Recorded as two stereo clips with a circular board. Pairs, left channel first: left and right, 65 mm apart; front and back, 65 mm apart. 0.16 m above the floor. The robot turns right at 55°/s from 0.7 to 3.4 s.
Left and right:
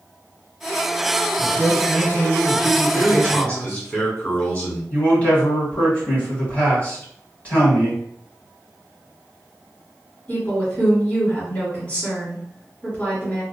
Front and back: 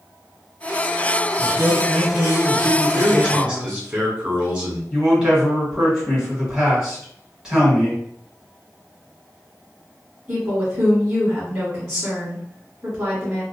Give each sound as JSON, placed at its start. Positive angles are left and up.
{"t": 1.4, "sound": "a man speaking", "azimuth_deg": -140, "distance_m": 1.9}
{"t": 2.9, "sound": "a man speaking", "azimuth_deg": 100, "distance_m": 1.1}
{"t": 4.9, "sound": "a man speaking", "azimuth_deg": 105, "distance_m": 1.6}
{"t": 10.3, "sound": "a woman speaking", "azimuth_deg": 125, "distance_m": 1.1}